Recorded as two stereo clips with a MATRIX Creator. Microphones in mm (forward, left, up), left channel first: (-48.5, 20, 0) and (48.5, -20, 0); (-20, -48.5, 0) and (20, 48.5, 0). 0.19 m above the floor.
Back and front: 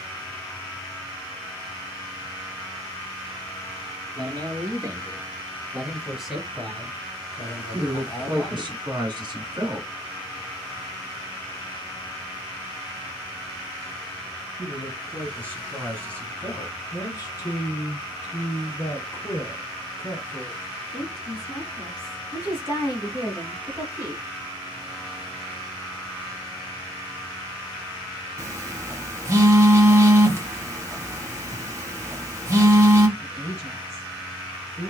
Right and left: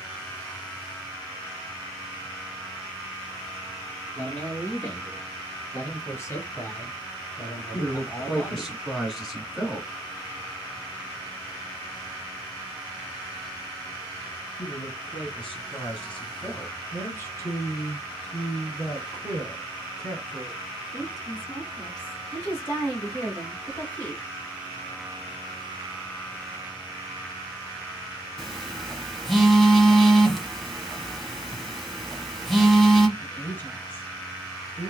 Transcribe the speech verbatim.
Let me know what you think. Let him forsake pride. Let him he looked quite as surprised as he felt. He looked quite as surprised as he felt. Next to, to that quill, Catfoot. Wait, it's necklace. I'm just dying to hear them. But they'll keep.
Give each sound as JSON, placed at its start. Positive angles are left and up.
{"t": 4.2, "sound": "a man speaking", "azimuth_deg": -40, "distance_m": 1.7}
{"t": 7.7, "sound": "a man speaking", "azimuth_deg": -25, "distance_m": 1.8}
{"t": 14.6, "sound": "a man speaking", "azimuth_deg": -130, "distance_m": 2.5}
{"t": 16.9, "sound": "a man speaking", "azimuth_deg": -160, "distance_m": 1.4}
{"t": 20.9, "sound": "a woman speaking", "azimuth_deg": -125, "distance_m": 2.0}
{"t": 22.3, "sound": "a woman speaking", "azimuth_deg": -165, "distance_m": 1.9}
{"t": 28.4, "sound": "a phone buzzing", "azimuth_deg": -25, "distance_m": 0.9}
{"t": 33.2, "sound": "a woman speaking", "azimuth_deg": -165, "distance_m": 1.6}